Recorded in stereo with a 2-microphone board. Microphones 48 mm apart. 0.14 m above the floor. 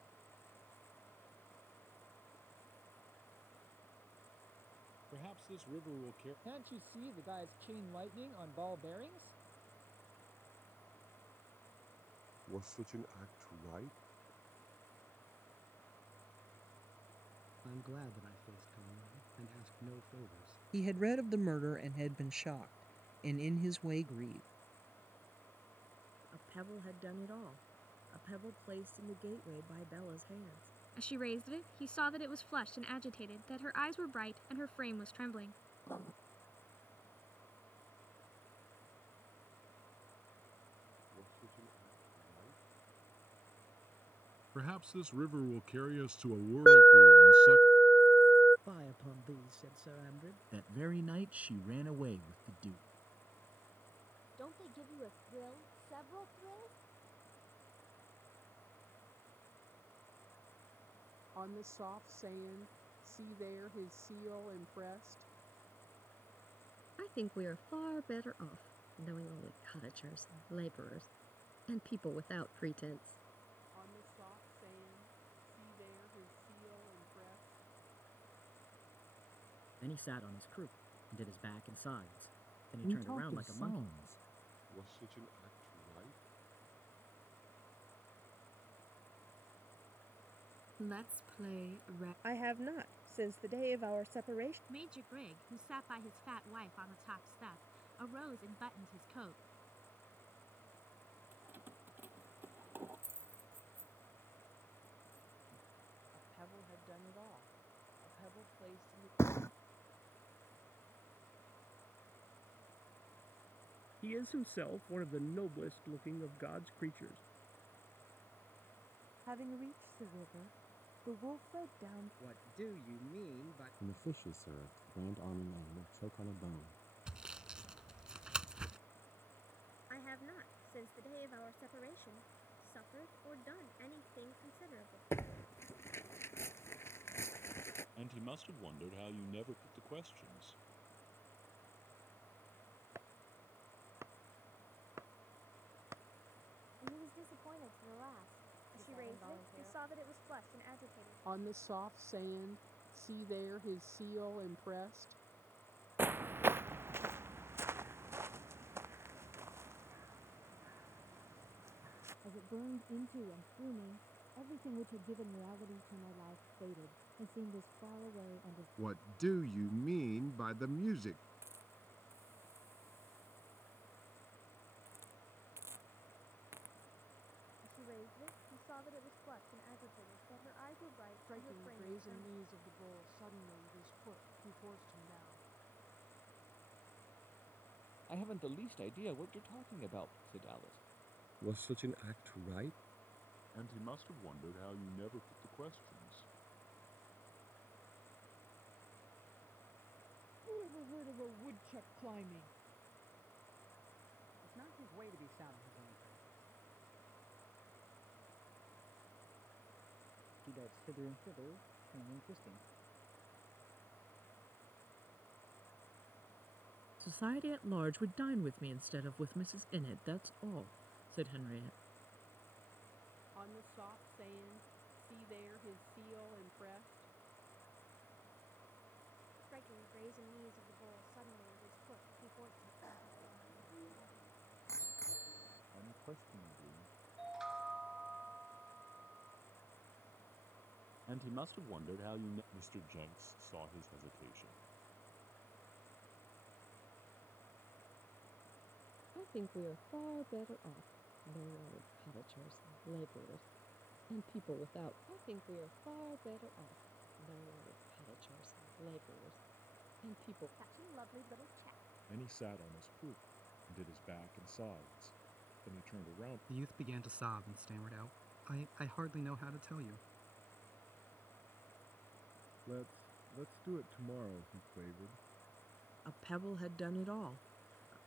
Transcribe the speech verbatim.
Perhaps this river will carry... Can't you see the guy's chain lightning on ball bearings? Was such an act right? I'm glad that I faced Conrad and asked no favors. He had read of the murder and had been shocked, and in his way grieved. A pebble had done it all. A pebble placed in the gateway by Bella's hands. As she raised it, he saw that it was flushed and agitated, that her eyes were bright and her frame was trembling. Perhaps this river will carry us to a whirlpool and suck... Fie upon thee, said Sir Andred. That very night she ran away with the Duke. Don't they give you a thrill? Several thrills? On the soft sand, see there his seal impressed. I think we are far better off knowing only cottagers, laborers, and people without pretense. On the soft sand, see there his seal impressed. Then he sat on his croup and did his back and sides. Then he we turned around like a songs. monkey. Was such an act right? Let's play rap. I have not, since the day of our separation. Major Grigg, who sat by his fat wife on the top step, arose and buttoned his coat. A pebble had done it all. A pebble placed in the... He is himself one of the noblest looking of God's creatures. Having reached the river, the wolf led down... What do you mean by... When the fish is served, Grand Army men will choke on a bone. I have not, since the day of our separation, suffered or done anything considerable. And he must have wondered how you never put the questions. And he was disappointed to the last. As she raised it, he saw that it was flushed and agitated. On the soft sand, see there his seal impressed. As it burned into and through me, everything which had given reality to my life faded and seemed as far away and as... What do you mean by the music? As she raised it, he saw that it was flushed and agitated, that her eyes were bright, striking the brazen knees of the bull. Suddenly, with his foot, he forced him down. I haven't the least idea what you're talking about, said Alice. Was such an act right? And he must have wondered how you never put the questions. Who ever heard of a woodchuck climbing? It's not his way to be sounding his own praises. He darts hither and thither, turning and twisting. Society at large would dine with me instead of with Missus Innet, that's all, said Henriette. On the soft sand, see there his seal impressed. Striking the brazen knees of the bull, suddenly with his foot, he forced him down. Unquestionably. And he must have wondered how you... Mister Jenks saw his hesitation. I think we are far better off knowing only cottagers, laborers, and people without. I think we are far better off knowing only cottagers, laborers, and people. Such a lovely little chap. Then he sat on his croup and did his back and sides. Then he turned around. The youth began to sob and stammered out, I, I hardly know how to tell you. Let's, let's do it tomorrow, he quavered. A pebble had done it all.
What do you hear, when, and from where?
5.1 s a man speaking: 10° right (ahead or behind)
6.5 s a woman speaking: 40° right (ahead or behind)
12.5 s a man speaking: 15° right (ahead or behind)
17.6 s a man speaking: 25° right (ahead or behind)
20.7 s a woman speaking: 10° right (ahead or behind)
26.3 s a woman speaking: 45° right (ahead or behind)
31.0 s a woman speaking: 25° left (ahead or behind)
35.9 s writing: 50° left (ahead or behind)
41.1 s a man speaking: 60° right (ahead or behind)
44.5 s a man speaking: 20° right (ahead or behind)
46.7 s an alarm: 20° left (ahead or behind)
48.7 s a man speaking: 15° right (ahead or behind)
50.5 s a man speaking: 30° right (ahead or behind)
54.4 s a woman speaking: 10° left (ahead or behind)
61.4 s a woman speaking: 65° right (ahead or behind)
67.0 s a woman speaking: 30° left (ahead or behind)
73.7 s a woman speaking: 50° right (ahead or behind)
79.8 s a man speaking: 35° left (ahead or behind)
82.8 s a man speaking: 60° left (ahead or behind)
84.7 s a man speaking: centre (ahead or behind)
90.8 s a woman speaking: 30° right (ahead or behind)
92.2 s a woman speaking: 60° right (ahead or behind)
94.7 s a woman speaking: 20° right (ahead or behind)
101.3 s keys jangling: 45° right (ahead or behind)
106.1 s a woman speaking: 15° right (ahead or behind)
109.2 s a thud: 65° left (ahead or behind)
114.0 s a man speaking: 40° left (ahead or behind)
119.3 s a woman speaking: 50° right (ahead or behind)
122.2 s a man speaking: 15° left (ahead or behind)
123.8 s a man speaking: 70° left (ahead or behind)
127.1 s sawing: 20° right (ahead or behind)
129.9 s a woman speaking: 50° left (ahead or behind)
135.1 s tearing paper: 65° left (ahead or behind)
138.0 s a man speaking: 5° right (ahead or behind)
142.9 s chopping: 70° right (ahead or behind)
146.8 s a woman speaking: 40° right (ahead or behind)
148.7 s a woman speaking: 70° right (ahead or behind)
151.2 s a woman speaking: 70° right (ahead or behind)
156.0 s footsteps: 45° right (ahead or behind); by 162.1 s 65° right (ahead or behind)
162.2 s a woman speaking: 55° right (ahead or behind)
168.8 s a man speaking: 5° left (ahead or behind)
171.4 s a hiss: 65° right (ahead or behind)
177.6 s a woman speaking: 25° left (ahead or behind)
181.3 s a woman speaking: 25° right (ahead or behind)
188.1 s a man speaking: 30° left (ahead or behind)
191.4 s a man speaking: 45° right (ahead or behind)
193.5 s a man speaking: 30° left (ahead or behind)
200.5 s a woman speaking: 25° right (ahead or behind)
204.4 s a man speaking: 70° right (ahead or behind)
210.4 s a man speaking: 25° right (ahead or behind)
217.0 s a woman speaking: 40° right (ahead or behind)
223.3 s a woman speaking: 35° right (ahead or behind)
229.5 s a woman speaking: 20° right (ahead or behind)
232.8 s a bicycle bell: 70° left (ahead or behind)
235.7 s a man speaking: 85° right
237.2 s a chime: 15° right (ahead or behind)
241.1 s a man speaking: 65° right (ahead or behind)
242.5 s a man speaking: 70° right (ahead or behind)
249.2 s a woman speaking: 25° left (ahead or behind)
255.1 s a woman speaking: 25° right (ahead or behind)
260.6 s a woman speaking: 80° right
262.1 s a man speaking: 20° left (ahead or behind)
266.5 s a man speaking: 25° right (ahead or behind)
272.7 s a man speaking: 40° right (ahead or behind)
276.1 s a woman speaking: 15° left (ahead or behind)